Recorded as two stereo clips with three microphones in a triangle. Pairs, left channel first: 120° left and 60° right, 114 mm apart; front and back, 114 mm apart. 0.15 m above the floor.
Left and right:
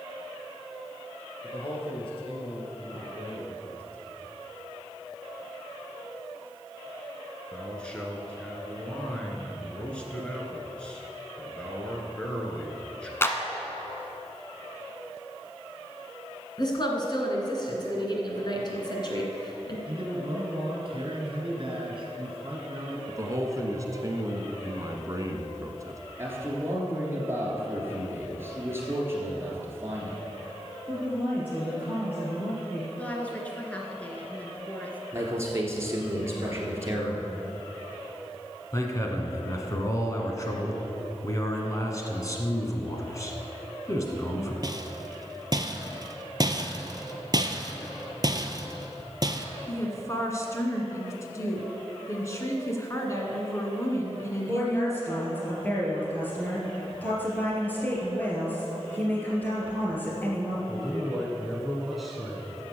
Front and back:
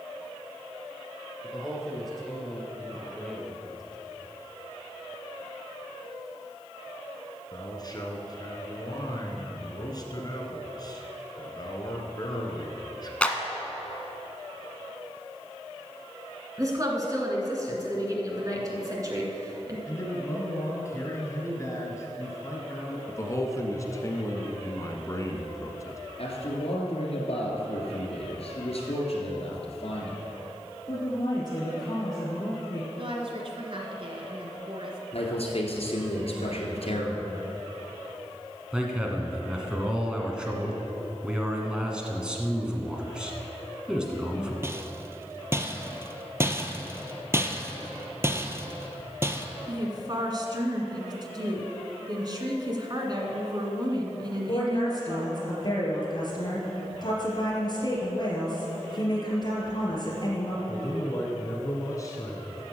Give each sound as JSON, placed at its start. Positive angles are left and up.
{"t": 1.4, "sound": "a man speaking", "azimuth_deg": 85, "distance_m": 3.0}
{"t": 7.5, "sound": "a man speaking", "azimuth_deg": 40, "distance_m": 1.9}
{"t": 13.2, "sound": "a clap", "azimuth_deg": 70, "distance_m": 1.1}
{"t": 16.6, "sound": "a woman speaking", "azimuth_deg": 140, "distance_m": 2.0}
{"t": 19.9, "sound": "a man speaking", "azimuth_deg": -50, "distance_m": 2.0}
{"t": 23.1, "sound": "a man speaking", "azimuth_deg": -30, "distance_m": 1.3}
{"t": 26.2, "sound": "a man speaking", "azimuth_deg": 5, "distance_m": 2.5}
{"t": 30.9, "sound": "a woman speaking", "azimuth_deg": 50, "distance_m": 3.0}
{"t": 33.0, "sound": "a woman speaking", "azimuth_deg": -165, "distance_m": 2.0}
{"t": 35.1, "sound": "a man speaking", "azimuth_deg": 0, "distance_m": 2.5}
{"t": 38.7, "sound": "a man speaking", "azimuth_deg": 105, "distance_m": 1.6}
{"t": 44.6, "sound": "a rattle", "azimuth_deg": -115, "distance_m": 0.7}
{"t": 49.7, "sound": "a woman speaking", "azimuth_deg": 165, "distance_m": 1.8}
{"t": 54.5, "sound": "a woman speaking", "azimuth_deg": 45, "distance_m": 3.0}
{"t": 60.7, "sound": "a man speaking", "azimuth_deg": 30, "distance_m": 1.2}